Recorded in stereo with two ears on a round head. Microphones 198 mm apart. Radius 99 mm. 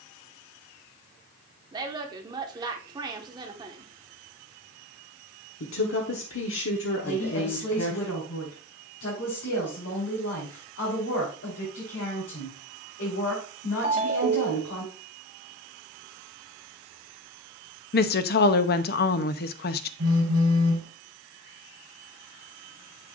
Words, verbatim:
They look as much like tramps as anything. He took up his pea shooter Lady and Exley's Widowhood, Douglas Dale's Lonely Life, are the work of Victor Carrington, a work not to be undone upon... Mister Toller went on with his question.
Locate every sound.
1.7 s a woman speaking: 20° right (ahead or behind), 1.3 m
5.6 s a woman speaking: 65° left (ahead or behind), 1.1 m
7.0 s a woman speaking: 60° left (ahead or behind), 4 m
13.8 s a ringtone: 30° right (ahead or behind), 1.1 m
17.9 s a woman speaking: 50° left (ahead or behind), 0.6 m
20.0 s a phone buzzing: 65° right (ahead or behind), 3.5 m